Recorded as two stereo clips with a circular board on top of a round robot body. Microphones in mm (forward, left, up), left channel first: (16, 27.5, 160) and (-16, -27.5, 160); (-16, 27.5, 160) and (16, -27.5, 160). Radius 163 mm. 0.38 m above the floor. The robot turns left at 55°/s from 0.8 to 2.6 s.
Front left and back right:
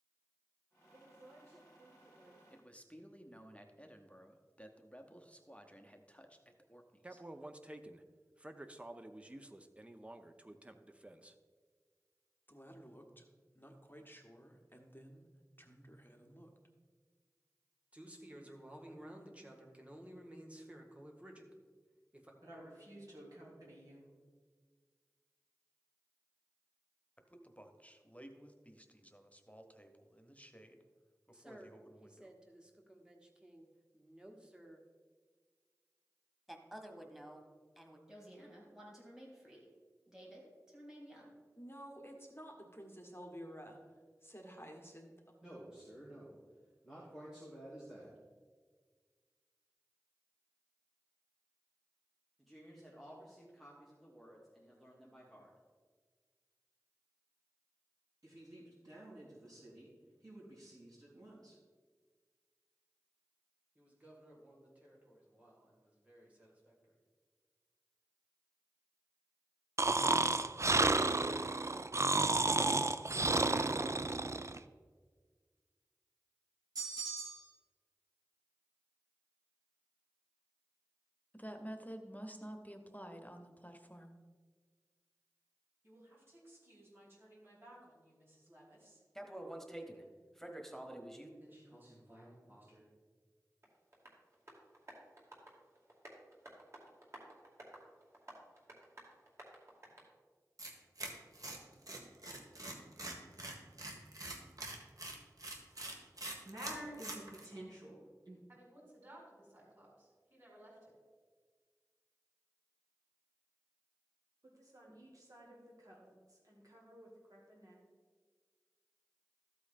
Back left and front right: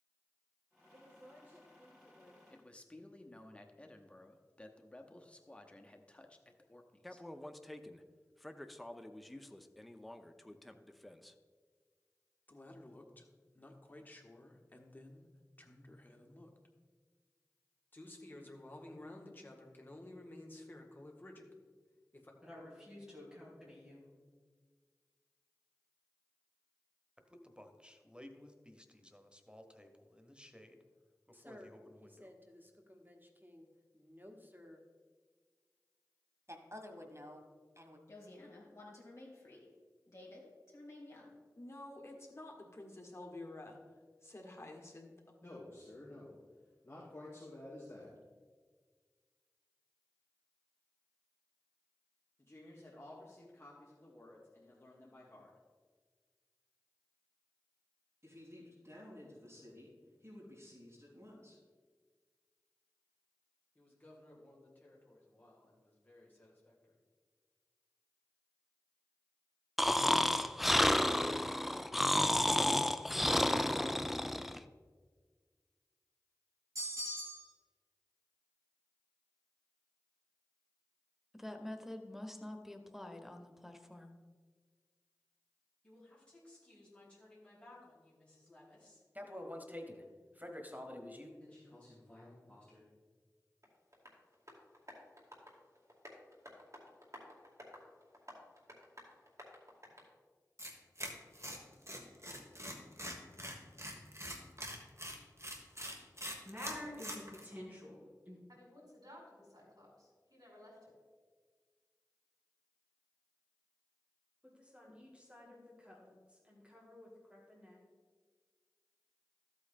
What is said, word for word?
It was speedily known at Edinburgh that the rebel squadron had touched at the Orkneys. Capua once taken, Frederick saw that it was useless any longer to attempt defense. The latter looked, not quite sure, and then turned her head and looked. Two spheres revolving round each other can only remain spherical if rigid. If I... But I refuse to accompany you. I put the bunch, laden with beasties, on a small table in the shade before sir, the open window. He said to the Skookumbench king, "No, sir." That other would know, and would. Josiana wanted to remain free. David to remain young. No, it's not the Princess Elvira, said Hyacinth. No, sir, no. Not quite so bad as that. The juniors had all received copies of the words and had learned them by heart. If he leaped down into the city, he would be seized at once. He was governor of one of the territories a while and was very satisfactory. That method must not be applied on the platform. You will have to excuse my turning my back on you, Missus Levis. Capua once taken, Frederick saw that it was you. Then she calls him Violent Foster. Matter is the potential. Having once adopted the Cyclops, he never left it. Put this on each side of the cutlets and cover with crepe net.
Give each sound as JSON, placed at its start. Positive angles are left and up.
{"t": 0.9, "sound": "a woman speaking", "azimuth_deg": -85, "distance_m": 2.0}
{"t": 2.5, "sound": "a man speaking", "azimuth_deg": 90, "distance_m": 1.1}
{"t": 7.0, "sound": "a man speaking", "azimuth_deg": -150, "distance_m": 0.8}
{"t": 12.5, "sound": "a man speaking", "azimuth_deg": 85, "distance_m": 1.4}
{"t": 17.9, "sound": "a man speaking", "azimuth_deg": 175, "distance_m": 1.7}
{"t": 22.4, "sound": "a woman speaking", "azimuth_deg": -145, "distance_m": 4.0}
{"t": 27.2, "sound": "a man speaking", "azimuth_deg": 5, "distance_m": 1.2}
{"t": 31.3, "sound": "a woman speaking", "azimuth_deg": -55, "distance_m": 1.4}
{"t": 36.5, "sound": "a woman speaking", "azimuth_deg": -35, "distance_m": 1.5}
{"t": 38.1, "sound": "a woman speaking", "azimuth_deg": 160, "distance_m": 3.5}
{"t": 41.6, "sound": "a woman speaking", "azimuth_deg": 95, "distance_m": 1.8}
{"t": 45.4, "sound": "a man speaking", "azimuth_deg": 160, "distance_m": 2.5}
{"t": 52.4, "sound": "a woman speaking", "azimuth_deg": 150, "distance_m": 1.8}
{"t": 58.2, "sound": "a woman speaking", "azimuth_deg": -105, "distance_m": 5.0}
{"t": 63.8, "sound": "a man speaking", "azimuth_deg": 175, "distance_m": 3.0}
{"t": 69.8, "sound": "snoring", "azimuth_deg": -150, "distance_m": 0.5}
{"t": 76.8, "sound": "a bell", "azimuth_deg": -95, "distance_m": 2.5}
{"t": 81.3, "sound": "a woman speaking", "azimuth_deg": 20, "distance_m": 1.2}
{"t": 85.8, "sound": "a woman speaking", "azimuth_deg": -170, "distance_m": 4.5}
{"t": 89.2, "sound": "a man speaking", "azimuth_deg": -20, "distance_m": 1.5}
{"t": 91.4, "sound": "a man speaking", "azimuth_deg": -175, "distance_m": 3.5}
{"t": 93.6, "sound": "tapping", "azimuth_deg": -85, "distance_m": 2.5}
{"t": 100.6, "sound": "tearing paper", "azimuth_deg": -100, "distance_m": 1.5}
{"t": 106.5, "sound": "a woman speaking", "azimuth_deg": -130, "distance_m": 4.5}
{"t": 108.5, "sound": "a woman speaking", "azimuth_deg": -75, "distance_m": 4.5}
{"t": 114.4, "sound": "a woman speaking", "azimuth_deg": -130, "distance_m": 2.0}